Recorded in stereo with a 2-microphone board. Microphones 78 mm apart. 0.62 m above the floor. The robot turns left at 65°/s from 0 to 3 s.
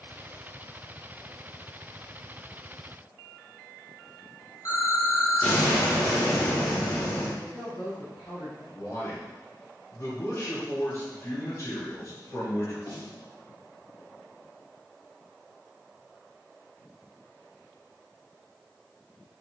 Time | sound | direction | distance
4.7 | an explosion | 45° left (ahead or behind) | 3.5 m
7.4 | a man speaking | 65° left (ahead or behind) | 4 m
8.7 | a man speaking | 40° left (ahead or behind) | 3 m
12.9 | a snare drum | 55° left (ahead or behind) | 1.8 m